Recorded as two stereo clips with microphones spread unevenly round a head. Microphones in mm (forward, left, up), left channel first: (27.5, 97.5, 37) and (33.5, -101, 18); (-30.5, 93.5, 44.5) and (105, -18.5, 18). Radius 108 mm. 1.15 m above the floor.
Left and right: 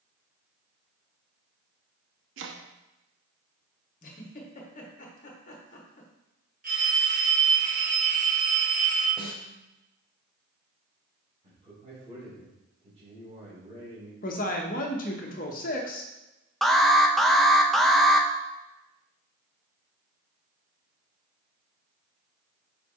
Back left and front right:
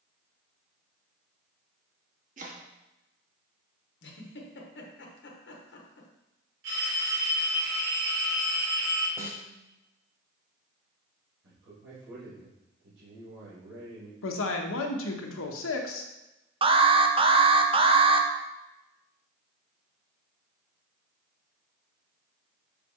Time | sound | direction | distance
2.4 | chopping | 95° right | 0.6 m
4.0 | a giggle | 145° left | 1.2 m
6.6 | a phone ringing | 40° right | 2.5 m
9.2 | a snare drum | 40° left | 1.2 m
11.4 | a man speaking | 25° right | 3.5 m
14.2 | a woman speaking | 145° left | 0.9 m
16.6 | an alarm | straight ahead | 0.7 m